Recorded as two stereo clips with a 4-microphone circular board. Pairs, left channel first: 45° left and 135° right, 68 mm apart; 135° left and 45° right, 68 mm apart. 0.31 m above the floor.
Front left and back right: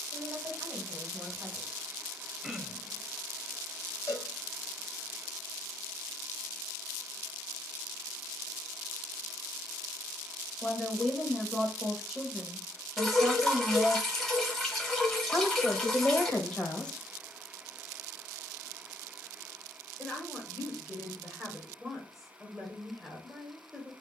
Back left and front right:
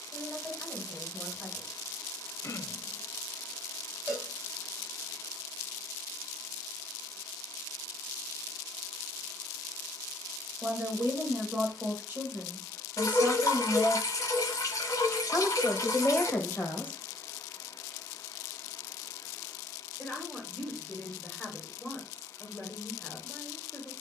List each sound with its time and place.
0.1 s a woman speaking: 135° right, 2 m
2.4 s throat clearing: 145° left, 0.5 m
4.1 s a cowbell: 20° left, 1.7 m
10.6 s a woman speaking: 50° right, 1.0 m
13.0 s dripping: 130° left, 0.9 m
15.3 s a woman speaking: 110° left, 1.2 m
20.0 s a woman speaking: 145° left, 1.5 m